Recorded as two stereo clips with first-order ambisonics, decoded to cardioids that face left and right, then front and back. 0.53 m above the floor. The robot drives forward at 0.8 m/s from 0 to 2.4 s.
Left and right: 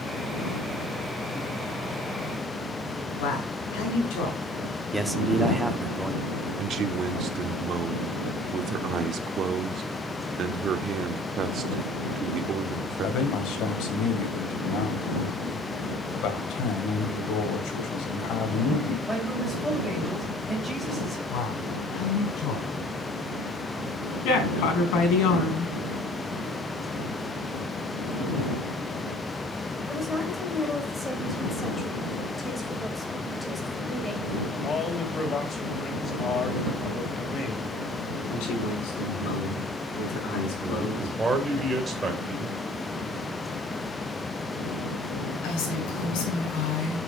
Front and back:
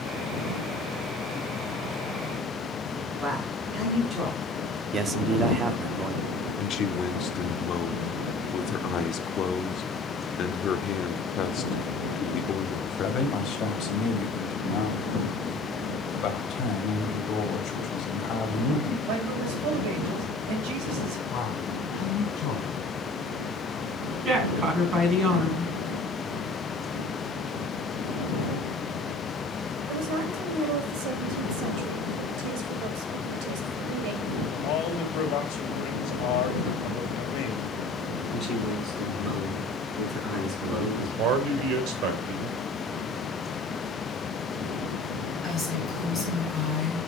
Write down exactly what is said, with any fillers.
Wow, how you talk? Yes, indeed, I have, my boy. And she winced and moaned, with her eyes closed, and her hand pressed to the oil. Rabbi starts immediately now. About time into the door, which was in hallelujah. But it was full of angels, and Jesus is hot. How you talk? Jack caught her by the arm. It was not until the middle of the seventeenth century that taste for books became taste for reading. All of her offerings are in the public domain. And she winced and moaned, with her eyes closed. It was hardly be expected. As I close my eye,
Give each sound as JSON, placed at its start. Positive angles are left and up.
{"t": 3.2, "sound": "a man speaking", "azimuth_deg": 100, "distance_m": 5.5}
{"t": 4.9, "sound": "a man speaking", "azimuth_deg": -170, "distance_m": 0.6}
{"t": 6.6, "sound": "a man speaking", "azimuth_deg": -45, "distance_m": 1.0}
{"t": 13.0, "sound": "a man speaking", "azimuth_deg": 50, "distance_m": 2.5}
{"t": 19.1, "sound": "a man speaking", "azimuth_deg": 175, "distance_m": 4.0}
{"t": 21.3, "sound": "a man speaking", "azimuth_deg": 45, "distance_m": 5.0}
{"t": 24.2, "sound": "a woman speaking", "azimuth_deg": 110, "distance_m": 4.0}
{"t": 29.9, "sound": "a woman speaking", "azimuth_deg": 175, "distance_m": 3.0}
{"t": 34.6, "sound": "a man speaking", "azimuth_deg": 25, "distance_m": 2.5}
{"t": 38.3, "sound": "a man speaking", "azimuth_deg": 110, "distance_m": 5.0}
{"t": 40.6, "sound": "a man speaking", "azimuth_deg": -165, "distance_m": 2.5}
{"t": 45.4, "sound": "a woman speaking", "azimuth_deg": 80, "distance_m": 5.0}